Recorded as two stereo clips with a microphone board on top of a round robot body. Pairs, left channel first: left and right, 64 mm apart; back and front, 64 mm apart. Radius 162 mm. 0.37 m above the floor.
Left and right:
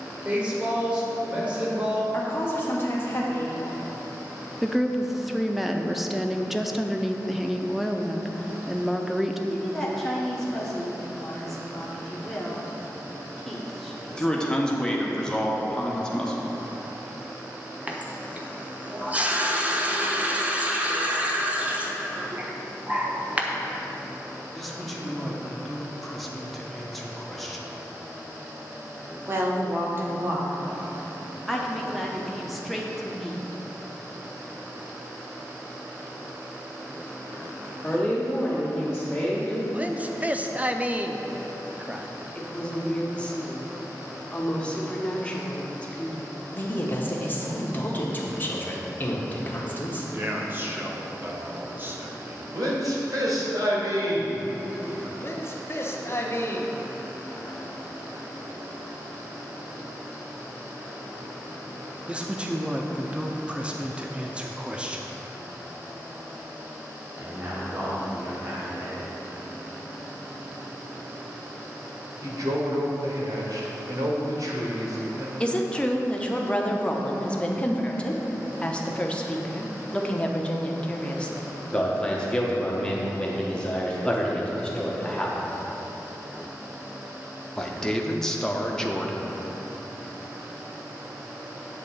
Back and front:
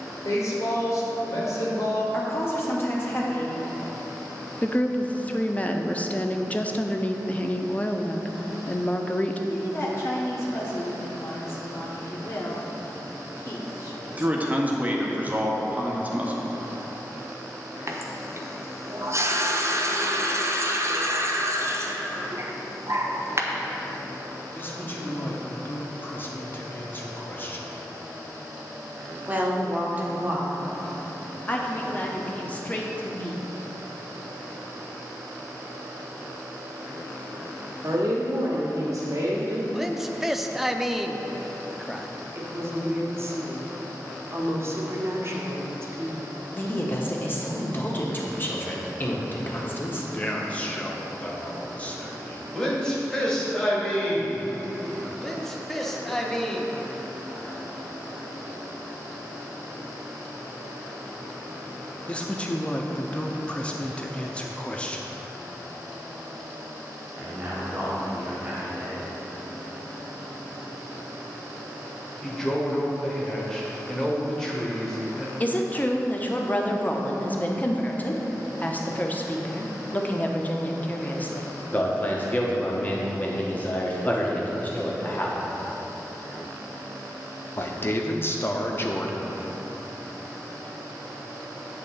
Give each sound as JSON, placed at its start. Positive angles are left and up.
{"t": 0.2, "sound": "a woman speaking", "azimuth_deg": -160, "distance_m": 2.5}
{"t": 2.1, "sound": "a woman speaking", "azimuth_deg": 135, "distance_m": 2.0}
{"t": 4.6, "sound": "a woman speaking", "azimuth_deg": -175, "distance_m": 0.8}
{"t": 9.5, "sound": "a woman speaking", "azimuth_deg": 175, "distance_m": 1.6}
{"t": 14.1, "sound": "a man speaking", "azimuth_deg": 25, "distance_m": 1.5}
{"t": 17.9, "sound": "a running tap", "azimuth_deg": -25, "distance_m": 1.1}
{"t": 24.6, "sound": "a man speaking", "azimuth_deg": 175, "distance_m": 1.6}
{"t": 29.3, "sound": "a woman speaking", "azimuth_deg": -55, "distance_m": 1.7}
{"t": 31.5, "sound": "a woman speaking", "azimuth_deg": -175, "distance_m": 1.3}
{"t": 37.8, "sound": "a woman speaking", "azimuth_deg": 10, "distance_m": 1.3}
{"t": 39.7, "sound": "a man speaking", "azimuth_deg": -80, "distance_m": 0.8}
{"t": 42.4, "sound": "a woman speaking", "azimuth_deg": 20, "distance_m": 1.5}
{"t": 46.5, "sound": "a woman speaking", "azimuth_deg": 135, "distance_m": 1.6}
{"t": 50.1, "sound": "a man speaking", "azimuth_deg": -125, "distance_m": 1.6}
{"t": 52.5, "sound": "a man speaking", "azimuth_deg": -100, "distance_m": 2.5}
{"t": 55.2, "sound": "a man speaking", "azimuth_deg": 100, "distance_m": 1.3}
{"t": 62.1, "sound": "a man speaking", "azimuth_deg": -135, "distance_m": 0.8}
{"t": 67.2, "sound": "a man speaking", "azimuth_deg": -60, "distance_m": 1.6}
{"t": 72.2, "sound": "a man speaking", "azimuth_deg": -100, "distance_m": 1.9}
{"t": 75.4, "sound": "a woman speaking", "azimuth_deg": 145, "distance_m": 1.2}
{"t": 81.7, "sound": "a man speaking", "azimuth_deg": 155, "distance_m": 1.4}
{"t": 87.6, "sound": "a man speaking", "azimuth_deg": 165, "distance_m": 0.9}